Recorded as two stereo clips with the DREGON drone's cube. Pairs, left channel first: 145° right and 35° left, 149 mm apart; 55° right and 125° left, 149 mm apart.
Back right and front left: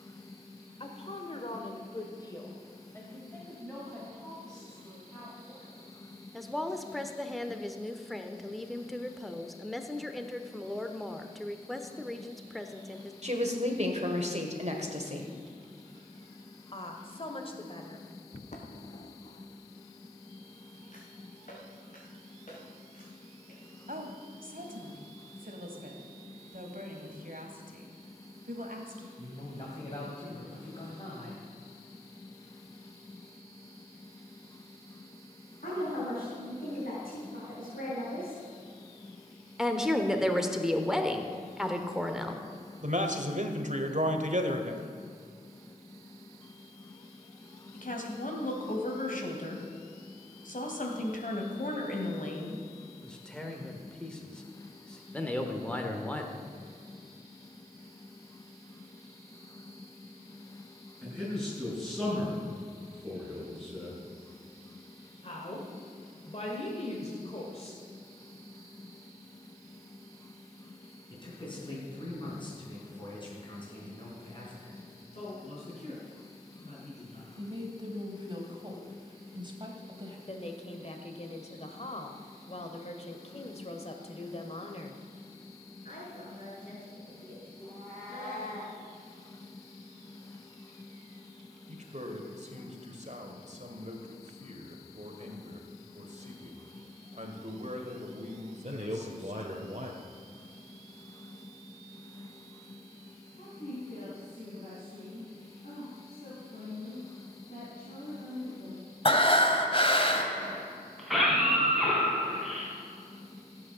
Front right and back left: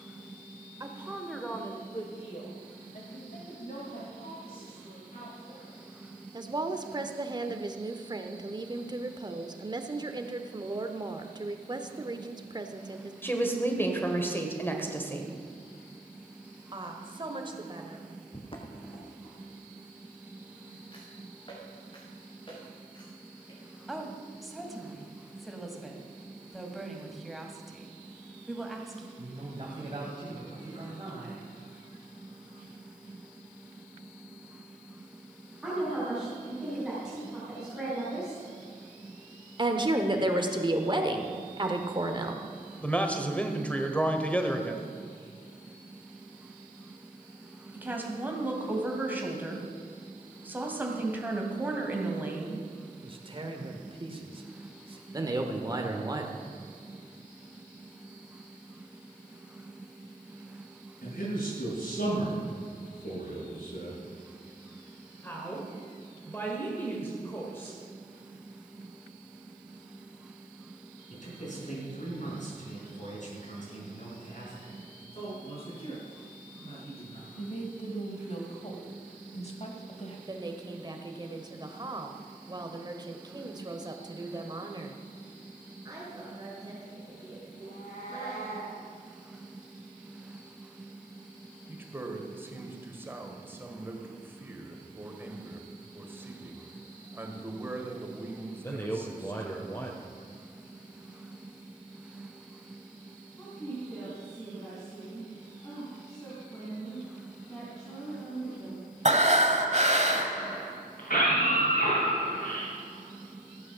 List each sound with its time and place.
0.8 s a woman speaking: 175° right, 1.4 m; by 5.7 s 60° right, 4.5 m
6.3 s a woman speaking: 125° left, 0.9 m
13.2 s a woman speaking: 15° left, 1.8 m
16.7 s a woman speaking: 175° left, 1.6 m
18.3 s footsteps: 105° right, 1.5 m; by 23.6 s 110° right, 6 m
23.9 s a woman speaking: 35° left, 2 m
29.2 s a man speaking: 175° left, 2.5 m
35.6 s a woman speaking: 150° right, 4 m
39.6 s a woman speaking: 120° left, 1.2 m
42.8 s a man speaking: 25° left, 1.4 m
47.7 s a woman speaking: 160° right, 2.5 m
53.0 s a man speaking: 135° left, 1.6 m
55.1 s a man speaking: 145° left, 1.4 m
61.0 s a man speaking: 60° right, 6 m
65.2 s a woman speaking: 125° right, 1.9 m
71.1 s a man speaking: 90° right, 4.5 m
75.1 s a man speaking: 105° right, 5.5 m
77.4 s a woman speaking: 20° right, 2.5 m
80.3 s a woman speaking: straight behind, 1.4 m
85.8 s a woman speaking: 170° right, 5.5 m
87.6 s a cat meowing: 70° right, 5.5 m
91.7 s a man speaking: 55° left, 1.9 m
98.6 s a man speaking: 10° left, 1.3 m
103.4 s a woman speaking: 125° right, 4 m
109.0 s breathing: 165° left, 1.1 m
111.0 s a scream: 55° right, 3.5 m